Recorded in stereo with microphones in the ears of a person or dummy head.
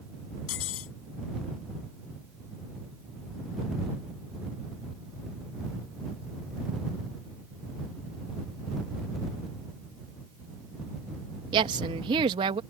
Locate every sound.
0.5 s cutlery clinking: 85° left
11.5 s a woman speaking: 25° right (ahead or behind)